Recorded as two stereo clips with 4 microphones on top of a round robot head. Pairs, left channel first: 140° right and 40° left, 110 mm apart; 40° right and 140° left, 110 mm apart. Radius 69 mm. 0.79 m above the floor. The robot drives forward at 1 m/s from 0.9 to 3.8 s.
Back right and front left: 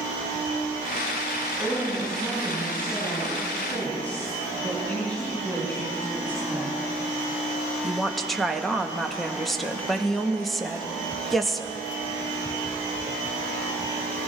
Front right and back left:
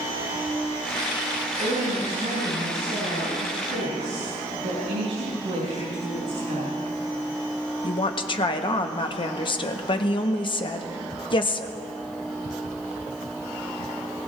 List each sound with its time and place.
1.6 s a woman speaking: 140° left, 6 m; by 6.8 s 150° left, 7.5 m
7.8 s a woman speaking: 50° right, 1.1 m